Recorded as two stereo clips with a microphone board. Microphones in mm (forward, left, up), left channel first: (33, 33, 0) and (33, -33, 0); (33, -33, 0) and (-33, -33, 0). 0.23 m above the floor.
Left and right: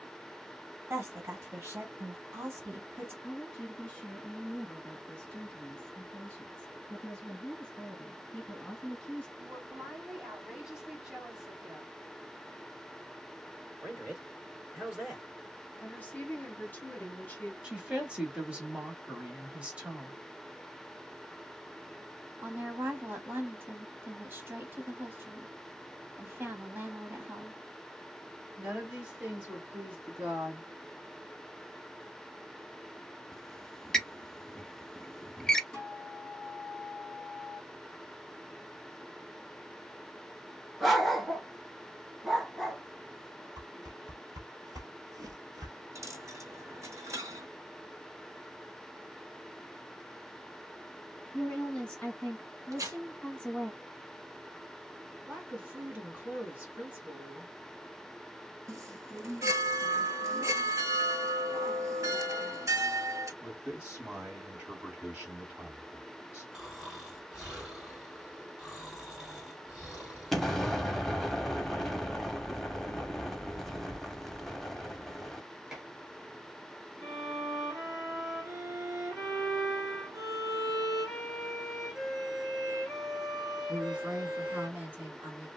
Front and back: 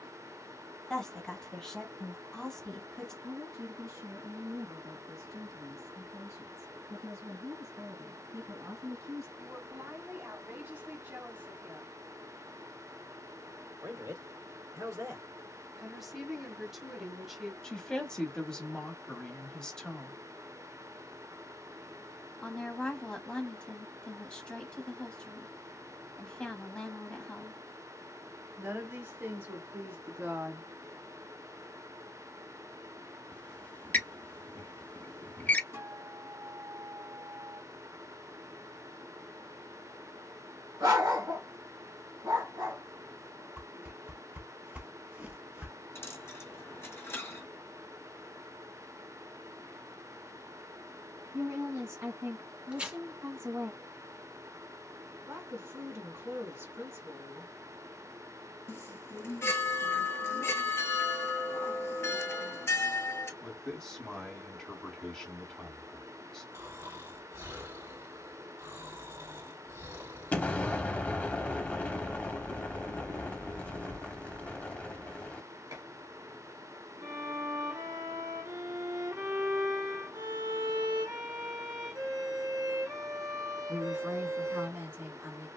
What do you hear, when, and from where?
0.9 s a woman speaking: 75° right, 1.7 m
3.2 s a woman speaking: 165° left, 2.5 m
9.4 s a woman speaking: 160° right, 1.8 m
13.8 s a man speaking: 170° right, 2 m
15.8 s a woman speaking: 100° left, 1.3 m
17.6 s a woman speaking: 60° right, 1.0 m
22.4 s a woman speaking: 65° right, 1.1 m
28.6 s a woman speaking: 155° right, 1.7 m
33.3 s a squeak: 15° left, 0.6 m
35.7 s a guitar: 175° left, 2.5 m
40.8 s a dog barking: straight behind, 0.9 m
43.6 s a whoosh: 115° right, 0.7 m
46.0 s a dropped coin: 50° right, 0.8 m
51.3 s a woman speaking: 160° left, 1.8 m
52.7 s tearing paper: 110° right, 1.1 m
55.3 s a woman speaking: 155° right, 2.5 m
58.7 s a chime: 50° right, 0.7 m
63.4 s a man speaking: 65° right, 1.4 m
66.5 s snoring: 170° right, 2.5 m
70.3 s an explosion: 5° left, 0.8 m
75.7 s dishes clattering: 175° right, 1.2 m
77.0 s a violin: 175° right, 1.8 m
83.7 s a woman speaking: 140° right, 2 m